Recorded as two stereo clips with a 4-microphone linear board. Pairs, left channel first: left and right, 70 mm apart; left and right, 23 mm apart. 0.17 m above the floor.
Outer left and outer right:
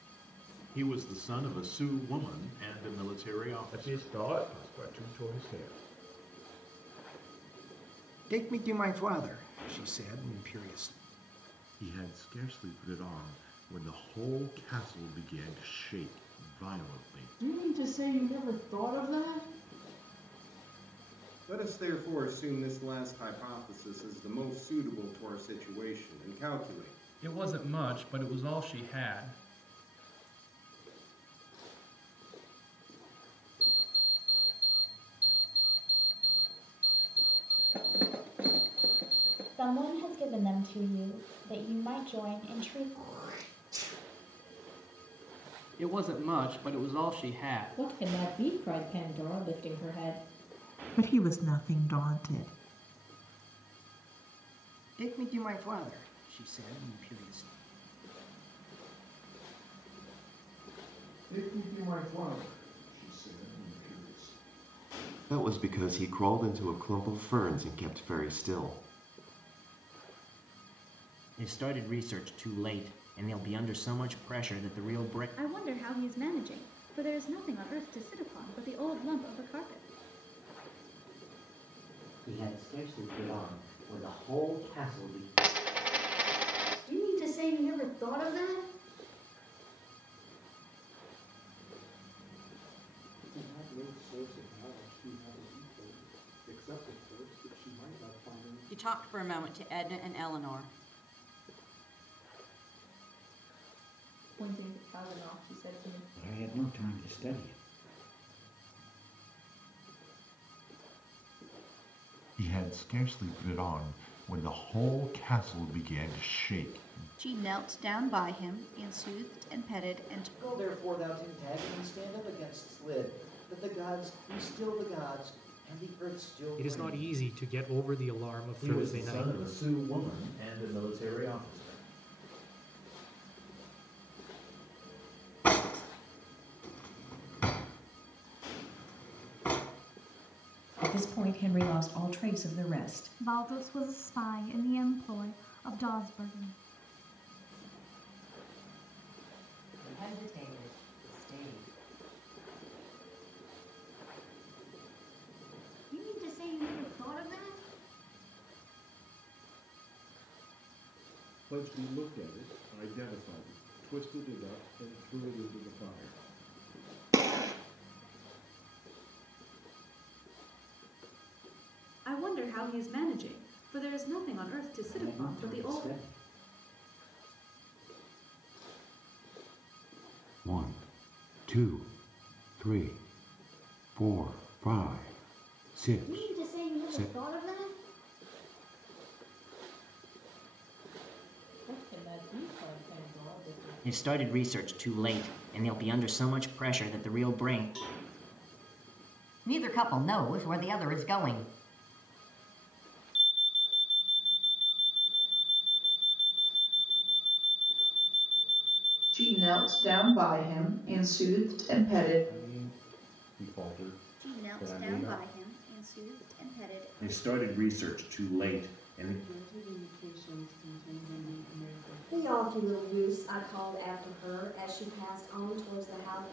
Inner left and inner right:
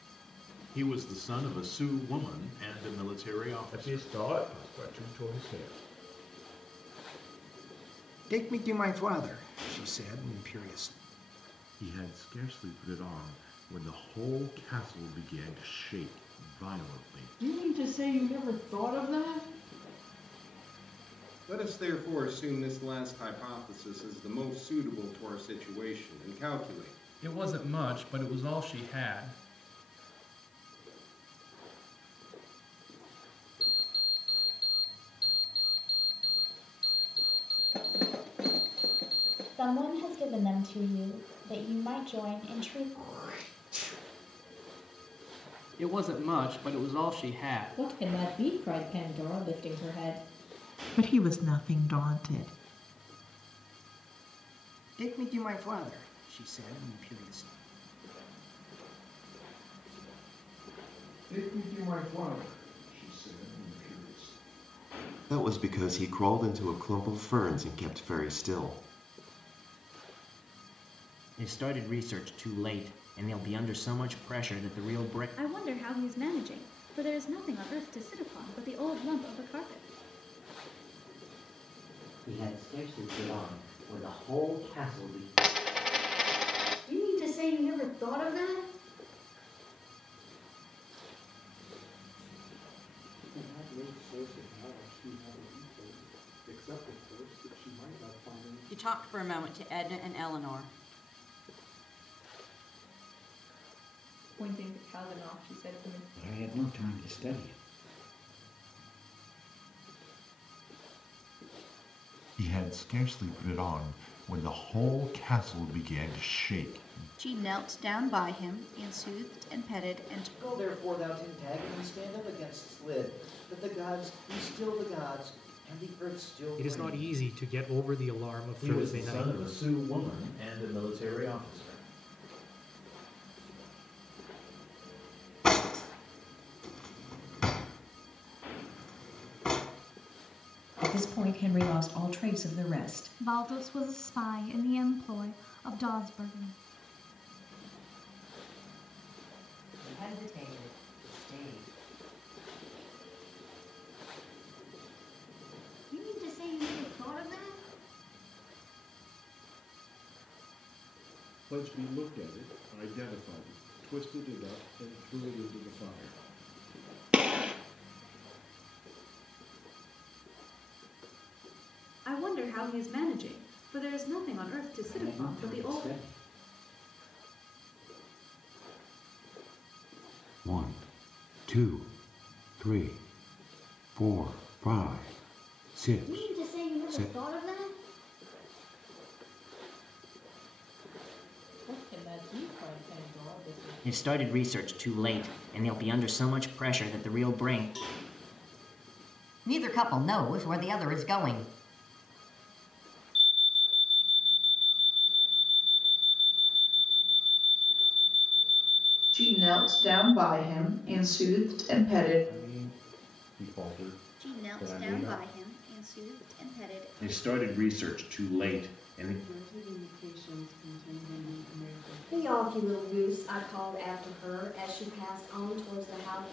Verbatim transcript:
He was the son of a Sioux woman and a military officer. His thought was stretching toward his hair. "Take me to my father," she said imperiously. He had scarcely put it on when the whole castle began to shake violently. You mean to say you never thought of that? Let us therefore assume this last hypothesis is the most suitable to our situation and calculate. It wasn't much, but it was all she had. Someone has given them to you that you might join in treatment. It wasn't much, but it was all she had. What can that be? Cried Pandora, lifting her head. But he was nothing daunted. Take me to my father, she said imperiously. Take me to my father, she said imperiously. That was because he crawled into a clump of ferns and kept very still. They started research too late, and they'll be under so much pressure that the real brain... I wonder how he is managing, for there is nothing on earth to sit upon but the old lump of a carpet. He had scarcely put on when the whole castle began. Do you mean to say you never thought of that? He had no source of knowledge he had an equal, except of course that she might not find him. He talked for a moment to Edna and Eleanor. Pointing to Kazanoff, she said to me, "But I had no time to study it." He had scarcely put it on when the whole castle began to shake. She knelt down by him, and soothed and petted and... Go therefore, thou Tintaggon, and stand up against Slid, that the gods be still the gods, and the earth still... It is not easy to get over the alarm of Thursday night. He was the son of a Sioux woman and a military officer. At this point, Henry lost all trace of the rest. Baldos was a spy in the employ of Dawsbergen. He hesitated, stayed. You mean to say you never thought of that? Pledgeby looked at it, identified it, twisted it up, and threw it into the fire. I wonder how he is managing, for there is nothing on earth to sit upon but the old... One, two, three, four, five, six... You mean to say you never six. thought of that? What can that be? Cried Pandora. They started research too late, and they'll be under so much pressure that the real brain... Neither couple knows where the other is going. She knelt down by him and soothed and petted. I mean, he faltered. She knelt down by him and soothed and petted. They started research too late, and the Yankee little goose, I called after her as she passed on towards the house.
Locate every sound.
0.8 s a man speaking: 15° right (ahead or behind), 1.7 m
3.7 s a man speaking: 15° right (ahead or behind), 1.5 m
8.3 s a man speaking: 15° right (ahead or behind), 1.1 m
11.8 s a man speaking: 5° left (ahead or behind), 1.9 m
17.4 s a woman speaking: 70° right (ahead or behind), 4.5 m
21.5 s a man speaking: 45° right (ahead or behind), 3 m
27.2 s a man speaking: 10° right (ahead or behind), 1.9 m
33.6 s an alarm clock: 25° right (ahead or behind), 1.7 m
39.6 s a woman speaking: 25° right (ahead or behind), 3.5 m
43.0 s throat clearing: 60° right (ahead or behind), 4.5 m
45.8 s a man speaking: 20° right (ahead or behind), 1.0 m
47.8 s a woman speaking: 25° left (ahead or behind), 5 m
51.0 s a woman speaking: 35° left (ahead or behind), 1.3 m
55.0 s a man speaking: 20° right (ahead or behind), 1.2 m
61.3 s a man speaking: 70° right (ahead or behind), 4.5 m
65.3 s a man speaking: 20° right (ahead or behind), 1.4 m
71.4 s a man speaking: 10° right (ahead or behind), 1.0 m
75.4 s a woman speaking: 20° right (ahead or behind), 2.5 m
82.3 s a man speaking: 10° right (ahead or behind), 5 m
85.4 s a dropped coin: 20° right (ahead or behind), 1.3 m
86.9 s a woman speaking: 5° left (ahead or behind), 3.5 m
93.3 s a man speaking: 15° right (ahead or behind), 8 m
98.7 s a woman speaking: centre (ahead or behind), 1.0 m
104.4 s a woman speaking: 70° right (ahead or behind), 4 m
106.2 s a man speaking: 25° left (ahead or behind), 4 m
112.4 s a man speaking: 20° left (ahead or behind), 1.1 m
117.2 s a woman speaking: 15° right (ahead or behind), 1.0 m
120.4 s a man speaking: 20° right (ahead or behind), 7 m
126.6 s a man speaking: 10° left (ahead or behind), 1.3 m
128.6 s a man speaking: 45° right (ahead or behind), 8 m
135.4 s cutlery clinking: 25° left (ahead or behind), 0.8 m
140.8 s a woman speaking: 15° left (ahead or behind), 3.5 m
143.2 s a woman speaking: 25° left (ahead or behind), 1.1 m
149.8 s a woman speaking: 30° right (ahead or behind), 8.5 m
155.9 s a woman speaking: 5° right (ahead or behind), 1.9 m
161.5 s a man speaking: 30° right (ahead or behind), 2.5 m
167.1 s a gunshot: 55° right (ahead or behind), 1.5 m
172.1 s a woman speaking: centre (ahead or behind), 2.5 m
174.8 s a man speaking: 50° right (ahead or behind), 6.5 m
180.4 s a man speaking: 15° right (ahead or behind), 1.1 m
186.1 s a woman speaking: 30° right (ahead or behind), 6 m
191.7 s a woman speaking: 75° right (ahead or behind), 5.5 m
193.8 s a man speaking: 5° right (ahead or behind), 1.5 m
197.8 s a cowbell: 5° right (ahead or behind), 2 m
199.5 s a woman speaking: 25° left (ahead or behind), 1.4 m
203.2 s an alarm: 10° right (ahead or behind), 0.8 m
209.1 s a woman speaking: 55° right (ahead or behind), 8 m
212.2 s a man speaking: 25° left (ahead or behind), 4.5 m
214.2 s a woman speaking: 40° right (ahead or behind), 2 m
217.0 s a man speaking: 50° right (ahead or behind), 3.5 m
219.2 s a woman speaking: 15° right (ahead or behind), 6 m
222.1 s a woman speaking: 75° right (ahead or behind), 6.5 m